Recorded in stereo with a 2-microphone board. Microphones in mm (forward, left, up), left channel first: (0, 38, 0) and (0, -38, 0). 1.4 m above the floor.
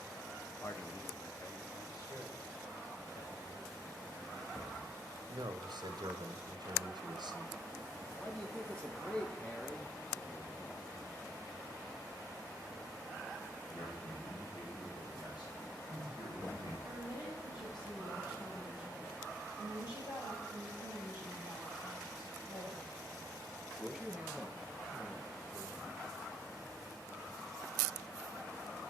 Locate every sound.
0.6 s a man speaking: 35° left (ahead or behind), 0.9 m; by 4.7 s 60° left (ahead or behind), 7 m
5.3 s a man speaking: 75° right (ahead or behind), 1.1 m
8.2 s a man speaking: 20° left (ahead or behind), 2.5 m
13.7 s a man speaking: 85° left, 3.5 m
16.8 s a woman speaking: 65° left (ahead or behind), 5.5 m
23.6 s a man speaking: 15° right (ahead or behind), 1.2 m